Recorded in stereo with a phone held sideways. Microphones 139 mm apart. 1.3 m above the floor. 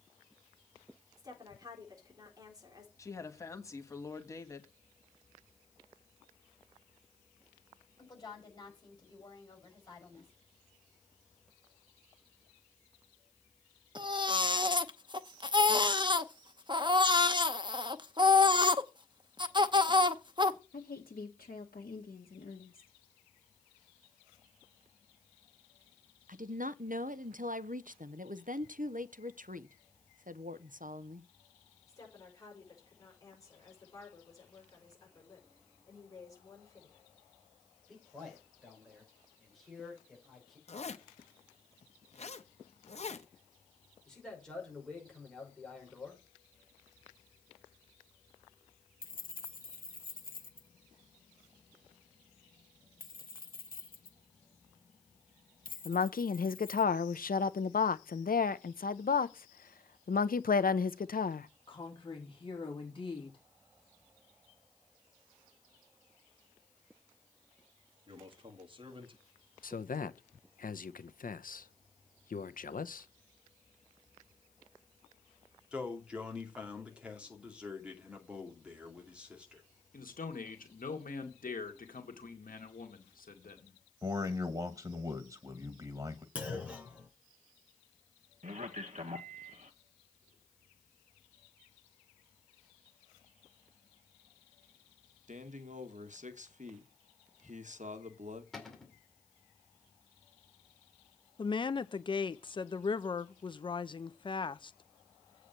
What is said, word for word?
Stepan Arkadyevitch could not answer, as she had a fancy for Lord David. Uncle John did not seem to be worrying over his idleness. I'd hate to be trailed by Indians in earnest. I did not know it until I reached them, and it was then too late to retreat, said Wharton solemnly. Stepan Arkadyevitch could not answer, as the barber was at work on his upper lip, and he raised one finger. Be quiet down there, and hear if I keep... You see that judge in a wig coming out of the iron door? The monkey and his guitar were shut up in the box, and there, inside the box, the monkey played on his guitar. Conquering hero indeed. Your most humble servant. So that, as you confess, you are jealous? So Johnny found the castle deserted and abode there with his sister. In the Stone Age, no man dared to come between man and woman, said Denton. Or in your walks in the woods, will you be like with Standing over six feet, he saw the blood. The man at the gate said the river was rising fast.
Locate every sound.
1.2 s a woman speaking: 25° right (ahead or behind), 3.5 m
3.0 s a woman speaking: 20° left (ahead or behind), 1.3 m
8.0 s a woman speaking: 25° left (ahead or behind), 6 m
13.9 s a baby crying: 30° right (ahead or behind), 0.7 m
20.7 s a woman speaking: 80° left, 1.7 m
26.3 s a woman speaking: 65° right (ahead or behind), 0.5 m
31.9 s a woman speaking: 25° left (ahead or behind), 5.5 m
37.9 s a man speaking: centre (ahead or behind), 4.5 m
40.7 s a zipper: 50° left (ahead or behind), 1.0 m
44.1 s a man speaking: 5° left (ahead or behind), 5.5 m
49.0 s keys jangling: 80° left, 1.2 m
55.9 s a woman speaking: 80° left, 0.7 m
61.7 s a woman speaking: 35° left (ahead or behind), 2.5 m
68.1 s a man speaking: 35° right (ahead or behind), 1.9 m
69.6 s a man speaking: 75° left (ahead or behind), 0.8 m
75.7 s a man speaking: 10° right (ahead or behind), 2.5 m
79.9 s a man speaking: 75° left (ahead or behind), 1.8 m
84.0 s a man speaking: 25° right (ahead or behind), 1.1 m
86.3 s a clunk: 10° right (ahead or behind), 3.5 m
88.4 s a man speaking: 55° right (ahead or behind), 0.8 m
95.3 s a man speaking: 55° right (ahead or behind), 1.0 m
98.5 s a cupboard door: centre (ahead or behind), 2 m
101.4 s a woman speaking: 35° left (ahead or behind), 0.6 m